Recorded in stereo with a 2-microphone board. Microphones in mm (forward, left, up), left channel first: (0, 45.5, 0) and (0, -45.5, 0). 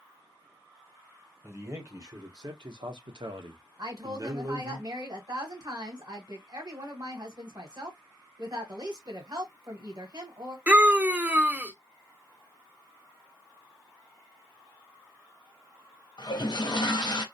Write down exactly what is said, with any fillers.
But Yankee should accept his hospitality. I told him if I got married a thousand times, I'd pick every one of my husbands myself, without the least bit of help from either him or...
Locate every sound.
1.4 s a man speaking: 30° right (ahead or behind), 1.1 m
3.8 s a woman speaking: 45° right (ahead or behind), 1.0 m
10.7 s a scream: 15° right (ahead or behind), 0.6 m
16.2 s a toilet flushing: 55° left (ahead or behind), 0.6 m